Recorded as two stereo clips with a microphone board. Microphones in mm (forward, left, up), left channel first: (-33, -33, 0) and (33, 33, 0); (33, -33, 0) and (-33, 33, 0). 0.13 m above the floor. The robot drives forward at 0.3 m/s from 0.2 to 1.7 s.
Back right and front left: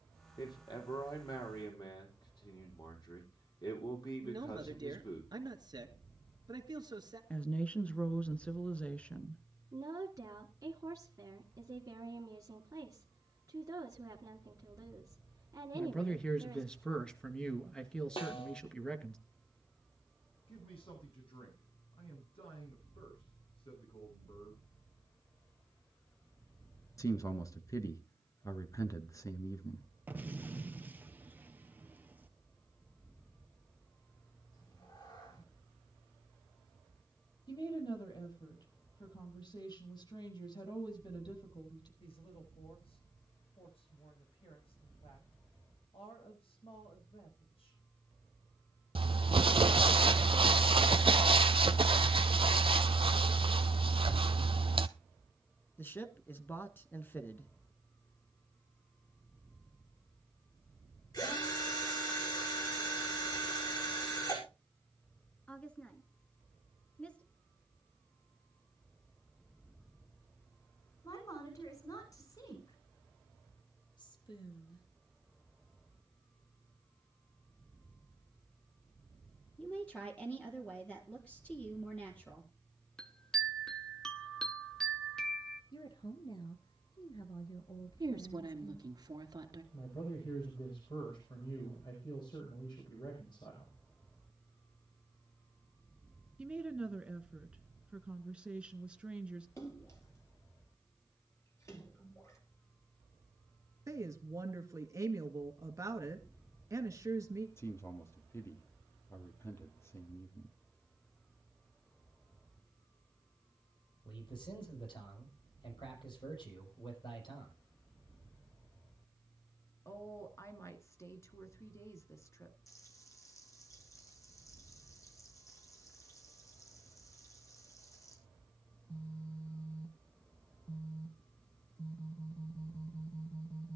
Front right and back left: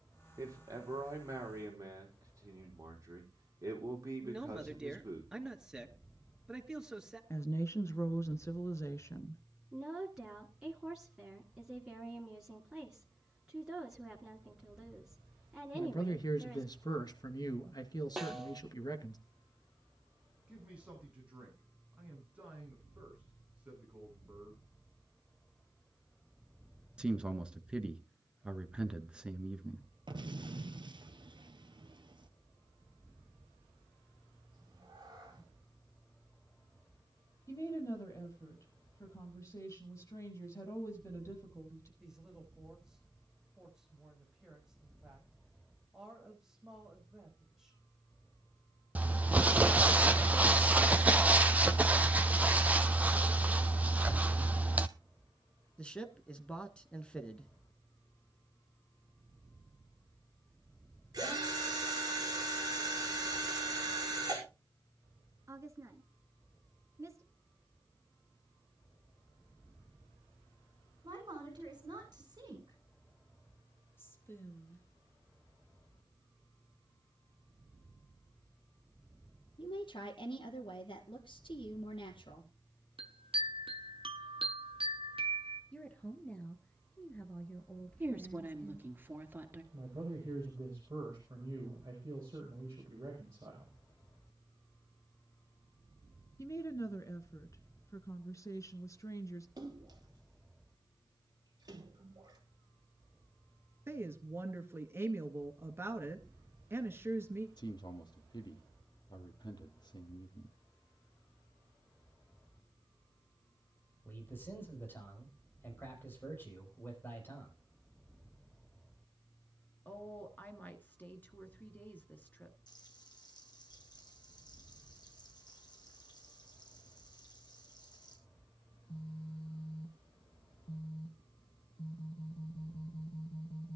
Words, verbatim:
"If ever I marry a man," continued Marjorie, "it will be No, because mother of his dear, boot." I'm not sick, but I feel so sad. As nations rose in civilization, no doubt a horse fair is a very amusing place to those who have nothing to lose. At My any brother rate, hears there this is... first from you. I feel certain we shall be reckoned. "Give me something to drink. I am dying of thirst," said the golden bird. It seems almost a pity I repented the same evening. He made another effort, for conversation with strangers had always been a difficulty to These little ports, ports more in appearance than fact, are of small advantage. The ship is bought and fitted. August ninth. Mister My monitor is not to sync. Spoon. You may try any other way that looks to you more natural. You're at home now. You have all your old Here's friends what I'm and... looking for, thought Doctor My brother hears of this first from you. I feel certain we shall be reconciled. He made another effort, for conversation with strangers. He is wonderfully amiable about it, and assures me... It seems almost a pity I repented the same evening. Leave the sins of the tongue, and practice virtue with thy tongue. Oh, I might stay two or three days this trip.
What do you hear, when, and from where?
0.4 s a man speaking: 175° right, 4 m
4.2 s a man speaking: 55° left, 2 m
7.3 s a woman speaking: 70° right, 1.3 m
9.7 s a woman speaking: 60° left, 2.0 m
15.7 s a man speaking: 60° right, 1.8 m
18.2 s a snare drum: 140° right, 2.5 m
20.5 s a man speaking: 150° right, 9 m
27.0 s a man speaking: 150° right, 1.5 m
30.1 s an explosion: 115° left, 1.1 m
34.5 s a cat meowing: straight behind, 6.5 m
37.5 s a woman speaking: 100° right, 5 m
42.0 s a man speaking: 140° right, 6.5 m
49.0 s crumpling: 60° left, 0.8 m
55.8 s a man speaking: 110° right, 1.4 m
61.1 s a drill: straight behind, 6.5 m
65.5 s a woman speaking: 155° left, 1.8 m
71.0 s a woman speaking: 175° left, 7.5 m
74.0 s a woman speaking: 110° right, 3 m
79.6 s a woman speaking: 60° right, 3 m
83.0 s a chime: 140° left, 1.0 m
85.7 s a woman speaking: 120° right, 1.9 m
88.0 s a woman speaking: 70° left, 2 m
89.7 s a man speaking: 170° right, 5 m
96.4 s a woman speaking: 30° right, 1.5 m
99.6 s a splash: 170° left, 2.5 m
103.9 s a woman speaking: 85° left, 1.9 m
107.6 s a man speaking: 75° right, 3 m
114.0 s a man speaking: 110° right, 5 m
119.8 s a woman speaking: 105° right, 1.9 m
122.7 s frying: 80° right, 4 m
128.7 s a phone buzzing: 60° right, 0.9 m